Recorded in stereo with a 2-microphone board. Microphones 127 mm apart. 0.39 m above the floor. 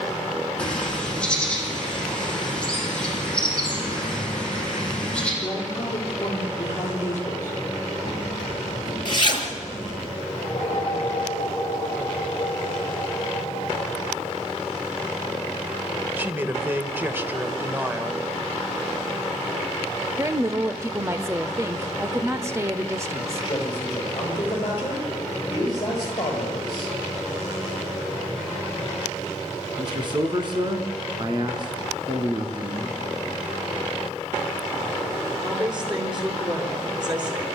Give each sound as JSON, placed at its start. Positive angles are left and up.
{"t": 0.6, "sound": "a bird", "side_deg": 10, "distance_m": 6.0}
{"t": 5.4, "sound": "a woman speaking", "side_deg": 30, "distance_m": 7.5}
{"t": 8.1, "sound": "a zipper", "side_deg": 40, "distance_m": 3.0}
{"t": 10.4, "sound": "a whoosh", "side_deg": 45, "distance_m": 4.0}
{"t": 16.2, "sound": "a man speaking", "side_deg": -15, "distance_m": 1.5}
{"t": 20.2, "sound": "a woman speaking", "side_deg": -20, "distance_m": 0.8}
{"t": 23.4, "sound": "a man speaking", "side_deg": 35, "distance_m": 8.5}
{"t": 29.8, "sound": "a man speaking", "side_deg": -35, "distance_m": 4.0}
{"t": 35.4, "sound": "a woman speaking", "side_deg": -35, "distance_m": 6.0}